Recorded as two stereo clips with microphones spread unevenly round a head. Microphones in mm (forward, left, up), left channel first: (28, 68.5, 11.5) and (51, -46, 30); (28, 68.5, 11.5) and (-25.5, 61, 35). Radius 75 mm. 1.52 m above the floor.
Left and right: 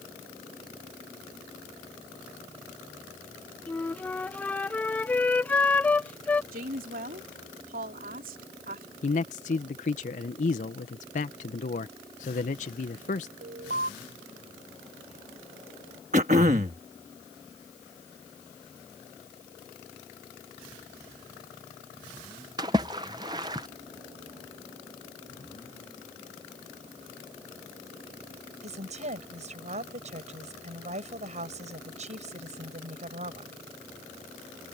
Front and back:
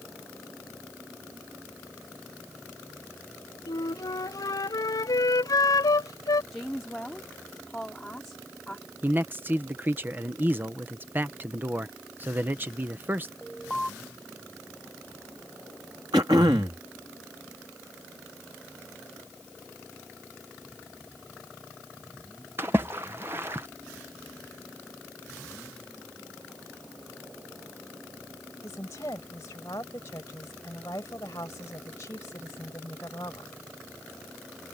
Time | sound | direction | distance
3.7 | a flute | 20° left | ?
6.5 | a woman speaking | 80° right | ?
9.0 | a man speaking | 130° left | ?
13.4 | an alarm | 80° right | ?
16.1 | throat clearing | 125° right | ?
22.6 | a splash | 135° right | ?
28.6 | a woman speaking | 55° right | ?